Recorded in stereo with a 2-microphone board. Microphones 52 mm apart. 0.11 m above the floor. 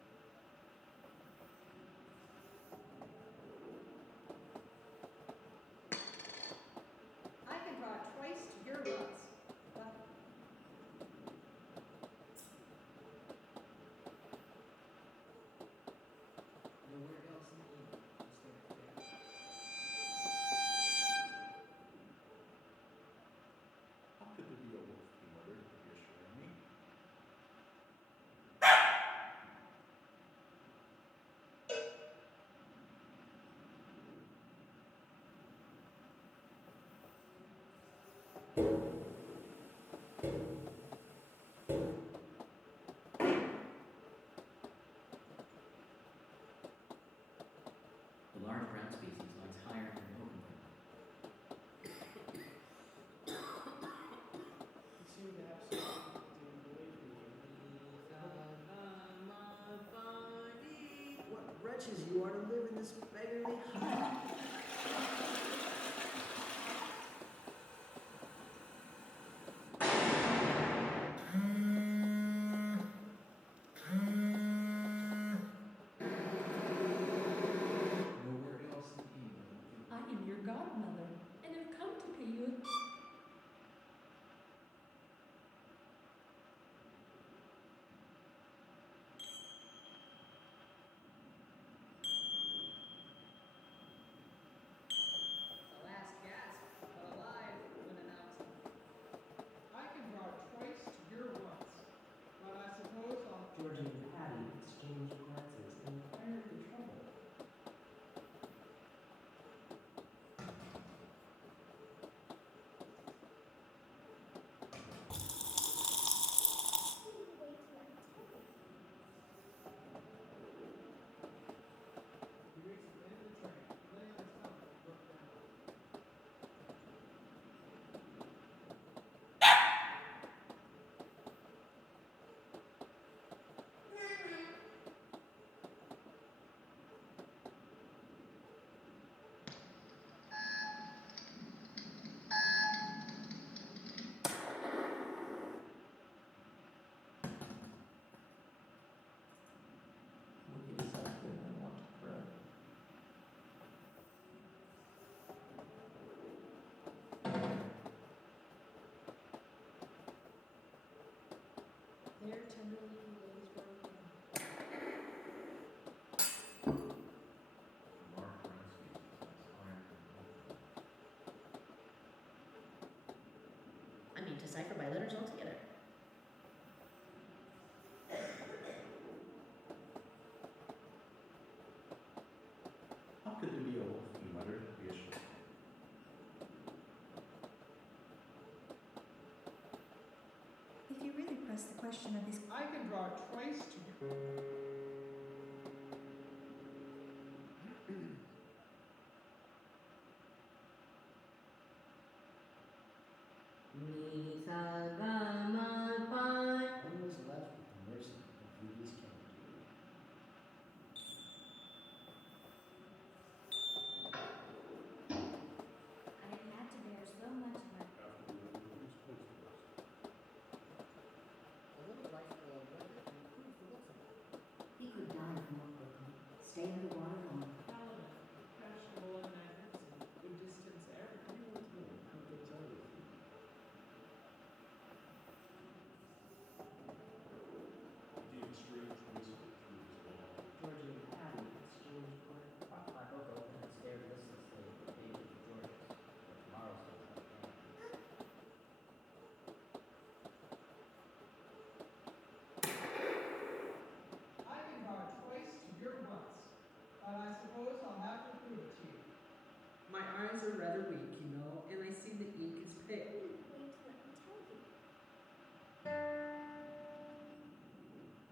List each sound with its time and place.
5.9 s a dropped coin: 45° left (ahead or behind), 0.5 m
7.5 s a woman speaking: 45° left (ahead or behind), 1.6 m
8.8 s a cowbell: 15° left (ahead or behind), 1.3 m
12.3 s scissors: 50° left (ahead or behind), 3 m
16.8 s a man speaking: 20° left (ahead or behind), 1.9 m
19.0 s a violin: 20° right (ahead or behind), 0.7 m
24.2 s a man speaking: 50° left (ahead or behind), 1.6 m
28.6 s a dog barking: 5° right (ahead or behind), 1.5 m
31.7 s a cowbell: 20° left (ahead or behind), 1.6 m
38.6 s tapping: 50° right (ahead or behind), 1.0 m
43.2 s hammering: 40° left (ahead or behind), 0.8 m
48.3 s a man speaking: 35° left (ahead or behind), 2 m
51.8 s a cough: 15° right (ahead or behind), 1.1 m
55.0 s a man speaking: 10° left (ahead or behind), 2.5 m
57.3 s singing: centre (ahead or behind), 1.3 m
61.3 s a man speaking: 10° right (ahead or behind), 1.1 m
63.4 s a toilet flushing: 20° left (ahead or behind), 1.0 m
69.8 s an explosion: 35° left (ahead or behind), 3 m
71.2 s a phone buzzing: 25° right (ahead or behind), 0.7 m
76.0 s boiling: 35° left (ahead or behind), 1.1 m
78.2 s a man speaking: 20° left (ahead or behind), 1.7 m
79.9 s a woman speaking: 5° right (ahead or behind), 1.7 m
82.6 s a violin: centre (ahead or behind), 0.5 m
89.2 s a chime: 10° left (ahead or behind), 1.6 m
95.6 s a woman speaking: 20° left (ahead or behind), 1.3 m
99.7 s a woman speaking: 40° left (ahead or behind), 2 m
103.5 s a woman speaking: 60° left (ahead or behind), 3 m
110.4 s a clunk: 10° left (ahead or behind), 3 m
115.1 s a pop: 15° left (ahead or behind), 0.6 m
117.0 s a woman speaking: 55° left (ahead or behind), 3 m
122.5 s a man speaking: 55° left (ahead or behind), 2 m
129.4 s a dog barking: centre (ahead or behind), 0.9 m
133.9 s a child speaking: 50° left (ahead or behind), 1.7 m
139.5 s an alarm: 30° left (ahead or behind), 0.9 m
144.2 s a gunshot: 10° right (ahead or behind), 0.8 m
147.2 s a clunk: 40° left (ahead or behind), 0.7 m
150.5 s a woman speaking: 5° left (ahead or behind), 2.5 m
157.2 s a gunshot: 15° left (ahead or behind), 0.7 m
162.2 s a woman speaking: 15° left (ahead or behind), 1.5 m
164.3 s a gunshot: 10° left (ahead or behind), 0.5 m
166.2 s a clunk: 20° right (ahead or behind), 0.8 m
168.0 s a man speaking: 65° left (ahead or behind), 3 m
174.2 s a man speaking: 5° right (ahead or behind), 1.2 m
178.1 s a cough: 55° left (ahead or behind), 3 m
183.2 s a man speaking: centre (ahead or behind), 1.4 m
185.1 s a snare drum: 45° left (ahead or behind), 1.1 m
190.9 s a woman speaking: 5° left (ahead or behind), 1.3 m
192.5 s a woman speaking: 30° left (ahead or behind), 1.3 m
194.0 s a piano: 5° right (ahead or behind), 0.6 m
197.6 s throat clearing: 20° left (ahead or behind), 0.6 m
203.7 s singing: 55° left (ahead or behind), 2.5 m
206.8 s a man speaking: 15° right (ahead or behind), 1.7 m
210.9 s a chime: 20° left (ahead or behind), 1.7 m
214.1 s tapping: 20° right (ahead or behind), 1.6 m
216.2 s a woman speaking: 50° left (ahead or behind), 2.0 m
218.0 s a man speaking: 35° left (ahead or behind), 1.6 m
221.8 s a man speaking: 30° left (ahead or behind), 1.5 m
224.8 s a woman speaking: 45° left (ahead or behind), 2.5 m
227.7 s a woman speaking: 50° left (ahead or behind), 2.0 m
231.2 s a man speaking: 15° right (ahead or behind), 1.1 m
238.2 s a man speaking: centre (ahead or behind), 2.5 m
240.6 s a woman speaking: 40° left (ahead or behind), 2 m
242.6 s a man speaking: 55° left (ahead or behind), 2.5 m
247.8 s a gasp: 10° right (ahead or behind), 1.2 m
252.6 s a gunshot: 5° left (ahead or behind), 1.0 m
254.4 s a woman speaking: 55° left (ahead or behind), 3 m
259.9 s a woman speaking: 40° right (ahead or behind), 1.5 m
263.1 s a woman speaking: 15° left (ahead or behind), 1.2 m
265.9 s a guitar: 55° left (ahead or behind), 1.8 m